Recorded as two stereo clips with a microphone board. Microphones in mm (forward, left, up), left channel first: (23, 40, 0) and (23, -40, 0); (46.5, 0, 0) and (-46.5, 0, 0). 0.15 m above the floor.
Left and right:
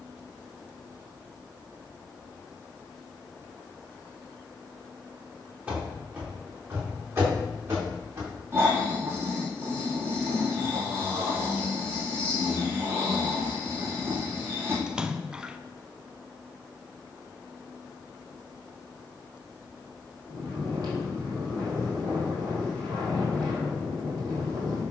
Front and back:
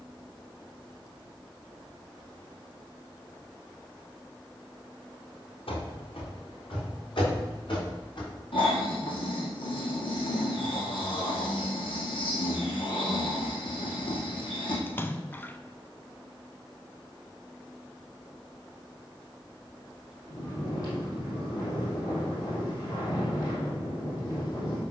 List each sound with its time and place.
5.7 s running footsteps: 20° right, 3 m; by 8.3 s 35° right, 6 m
8.5 s snoring: 30° right, 3.5 m
14.9 s a splash: 25° right, 0.5 m
20.3 s snoring: 50° right, 4.5 m